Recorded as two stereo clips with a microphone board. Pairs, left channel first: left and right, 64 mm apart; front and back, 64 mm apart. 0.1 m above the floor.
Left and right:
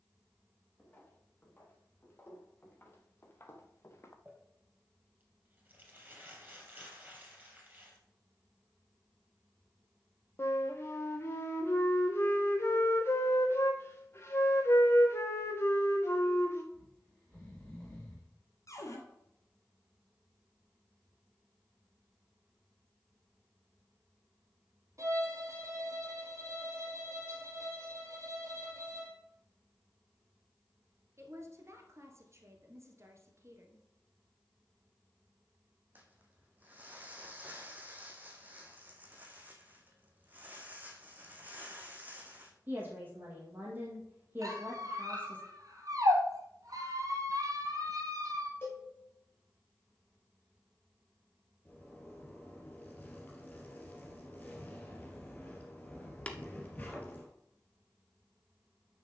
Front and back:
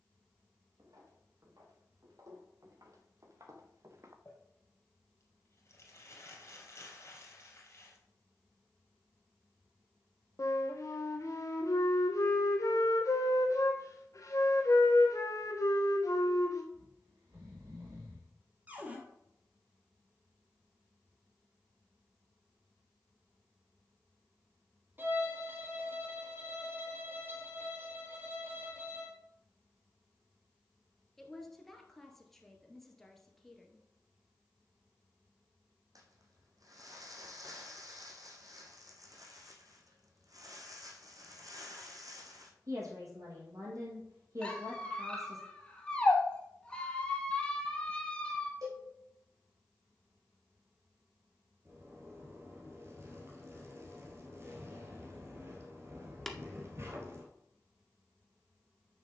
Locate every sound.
0.8 s footsteps: 155° left, 4 m; by 4.2 s 135° left, 1.5 m
4.2 s crumpling: 30° right, 3 m
10.4 s a flute: 40° left, 1.7 m
16.7 s snoring: 165° left, 4.5 m
18.7 s a cupboard door: 120° left, 2 m
25.0 s a violin: 125° right, 1.9 m
31.2 s a woman speaking: 85° right, 1.7 m
36.0 s crumpling: 155° right, 1.7 m
42.7 s a woman speaking: 150° right, 3 m
44.4 s a squeak: 75° right, 1.7 m
48.6 s a cowbell: 150° left, 4 m
51.6 s a zipper: 145° left, 2.5 m
56.3 s tapping: 80° left, 1.0 m